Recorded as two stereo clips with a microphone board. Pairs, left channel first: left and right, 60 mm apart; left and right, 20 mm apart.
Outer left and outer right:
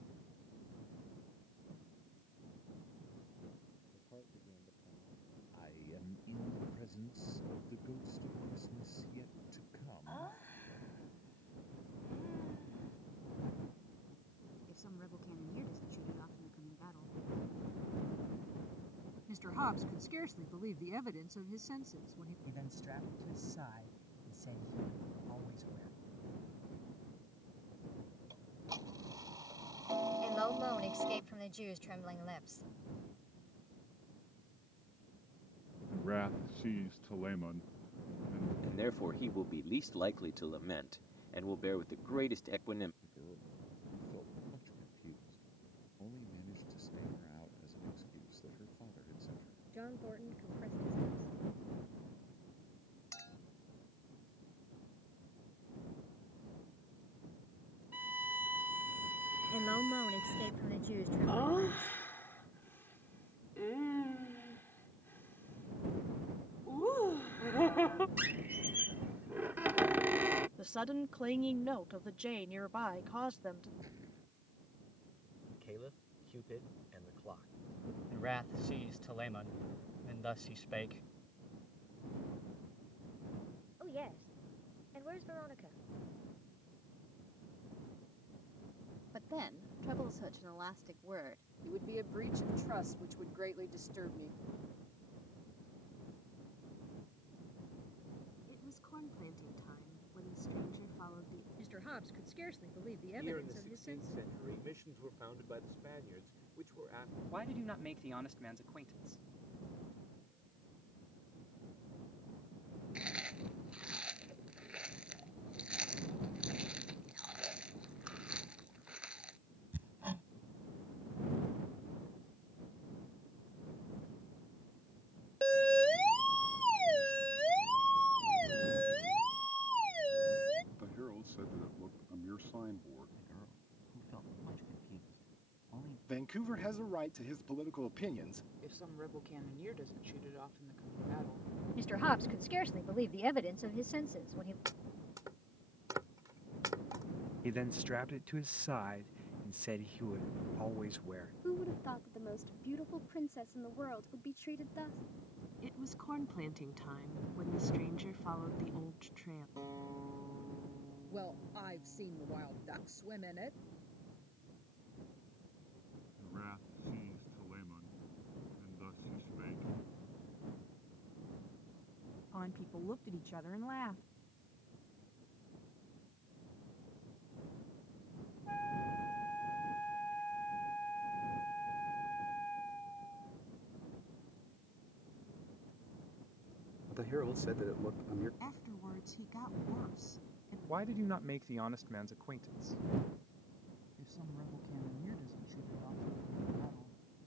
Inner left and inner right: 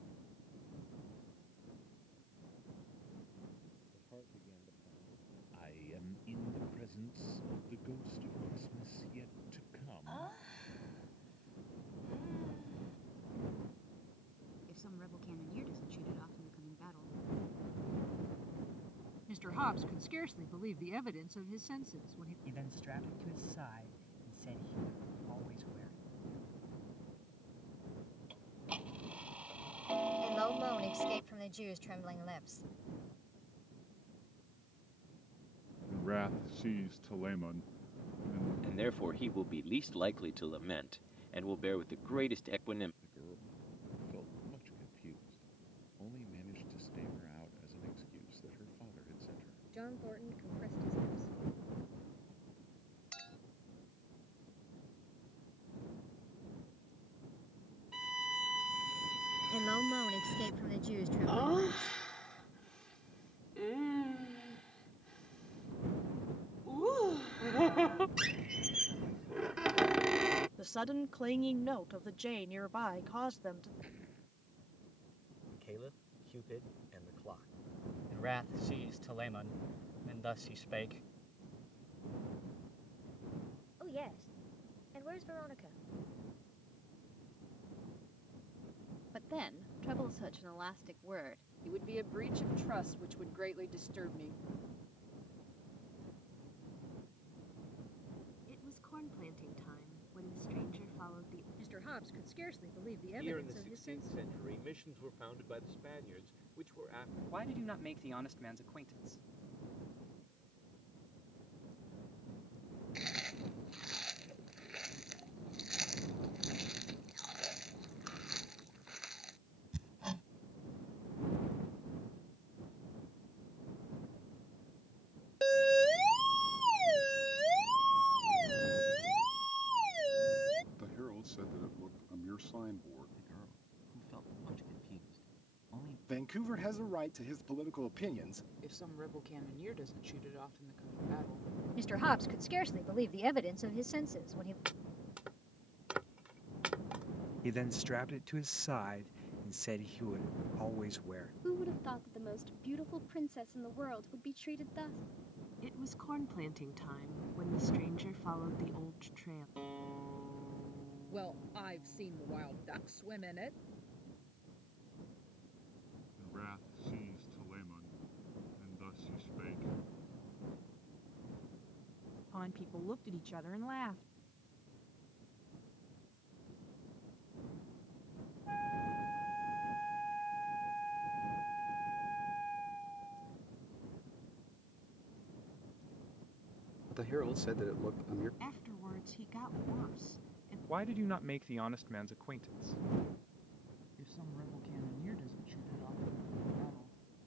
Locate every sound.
3.9 s a man speaking: 85° left
5.5 s a man speaking: 70° left (ahead or behind)
10.1 s laughter: 35° left (ahead or behind)
14.7 s a woman speaking: 50° left (ahead or behind)
19.3 s a woman speaking: 60° right (ahead or behind)
22.4 s a man speaking: 85° right
28.3 s ticking: 85° right
30.2 s a woman speaking: 5° left (ahead or behind)
35.9 s a man speaking: 25° left (ahead or behind)
38.6 s a man speaking: 75° left (ahead or behind)
43.0 s a man speaking: 90° left
49.7 s a woman speaking: 35° right (ahead or behind)
53.1 s a clink: 60° left (ahead or behind)
57.9 s a violin: 35° right (ahead or behind)
59.5 s a woman speaking: 35° left (ahead or behind)
61.3 s laughter: 40° left (ahead or behind)
68.2 s a squeak: 35° right (ahead or behind)
70.6 s a woman speaking: 20° right (ahead or behind)
73.8 s a gunshot: 75° right (ahead or behind)
75.5 s a man speaking: 10° right (ahead or behind)
78.1 s a man speaking: 10° left (ahead or behind)
83.8 s a woman speaking: 25° right (ahead or behind)
89.1 s a woman speaking: 70° right (ahead or behind)
91.7 s a woman speaking: 70° right (ahead or behind)
98.5 s a woman speaking: 85° left
101.6 s a woman speaking: 5° right (ahead or behind)
103.2 s a man speaking: 65° right (ahead or behind)
107.3 s a man speaking: 15° right (ahead or behind)
113.0 s chewing: 20° right (ahead or behind)
119.7 s hammering: 35° right (ahead or behind)
125.4 s a siren: 20° left (ahead or behind)
130.7 s a man speaking: 35° right (ahead or behind)
133.2 s a man speaking: 40° left (ahead or behind)
136.1 s a man speaking: 15° left (ahead or behind)
138.6 s a woman speaking: 25° right (ahead or behind)
141.8 s a woman speaking: 25° left (ahead or behind)
144.7 s chopping: 80° right
147.4 s a man speaking: 20° right (ahead or behind)
151.4 s a woman speaking: 50° left (ahead or behind)
155.6 s a woman speaking: 5° right (ahead or behind)
159.6 s a guitar: 65° right (ahead or behind)
161.1 s a woman speaking: 65° right (ahead or behind)
166.2 s a man speaking: 40° right (ahead or behind)
172.3 s a woman speaking: 45° left (ahead or behind)
178.5 s a flute: 25° left (ahead or behind)
186.9 s a man speaking: 45° right (ahead or behind)
188.4 s a woman speaking: 70° left (ahead or behind)
190.7 s a man speaking: 70° right (ahead or behind)
194.0 s a woman speaking: 85° right